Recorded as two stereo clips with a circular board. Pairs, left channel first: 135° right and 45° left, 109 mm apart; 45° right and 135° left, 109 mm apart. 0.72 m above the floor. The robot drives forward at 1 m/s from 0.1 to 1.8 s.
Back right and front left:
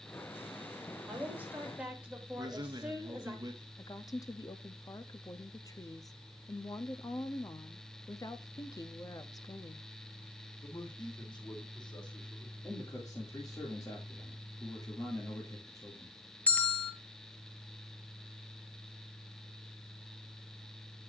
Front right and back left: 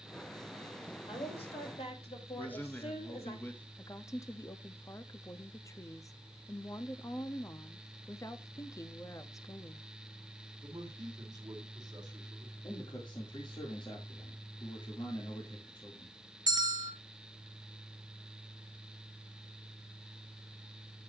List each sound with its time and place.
1.1 s a woman speaking: 30° right, 3.5 m; by 3.4 s 35° right, 3 m
2.4 s a man speaking: 20° left, 1.4 m
3.8 s a woman speaking: 95° right, 0.8 m
10.6 s a man speaking: straight behind, 3 m
12.6 s a man speaking: 85° right, 2 m
16.5 s a bell: 155° left, 1.1 m